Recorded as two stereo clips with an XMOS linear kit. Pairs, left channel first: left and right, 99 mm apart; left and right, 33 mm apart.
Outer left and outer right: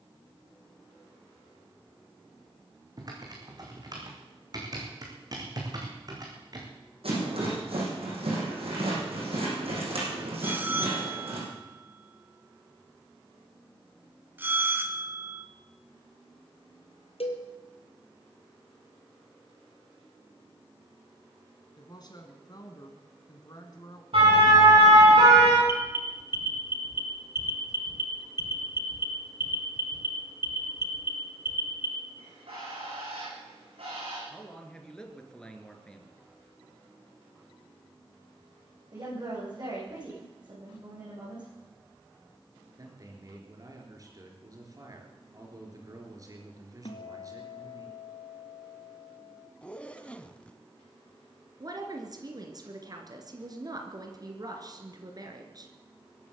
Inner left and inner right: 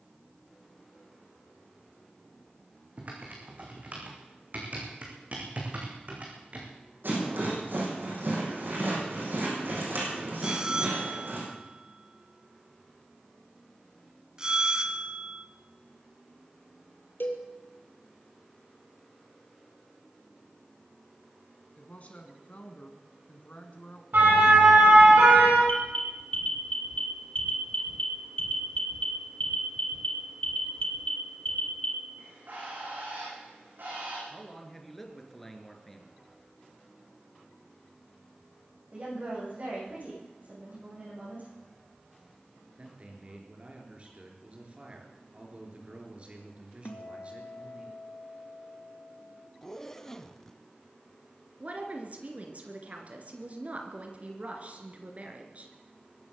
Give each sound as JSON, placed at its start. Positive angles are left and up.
{"t": 3.0, "sound": "typing on a keyboard", "side_deg": -40, "distance_m": 3.5}
{"t": 7.0, "sound": "a rattle", "side_deg": -70, "distance_m": 7.0}
{"t": 10.4, "sound": "a bell", "side_deg": -20, "distance_m": 1.5}
{"t": 17.2, "sound": "a cowbell", "side_deg": 75, "distance_m": 2.0}
{"t": 21.8, "sound": "a woman speaking", "side_deg": 45, "distance_m": 1.7}
{"t": 24.1, "sound": "a siren", "side_deg": -65, "distance_m": 8.5}
{"t": 25.7, "sound": "an alarm", "side_deg": 35, "distance_m": 1.5}
{"t": 32.2, "sound": "a bird", "side_deg": -70, "distance_m": 7.5}
{"t": 34.3, "sound": "a man speaking", "side_deg": 10, "distance_m": 2.5}
{"t": 38.9, "sound": "a woman speaking", "side_deg": -50, "distance_m": 8.5}
{"t": 42.8, "sound": "a man speaking", "side_deg": -35, "distance_m": 3.5}
{"t": 46.9, "sound": "a guitar", "side_deg": 60, "distance_m": 1.0}
{"t": 49.6, "sound": "a zipper", "side_deg": 10, "distance_m": 0.9}
{"t": 51.6, "sound": "a woman speaking", "side_deg": -40, "distance_m": 2.5}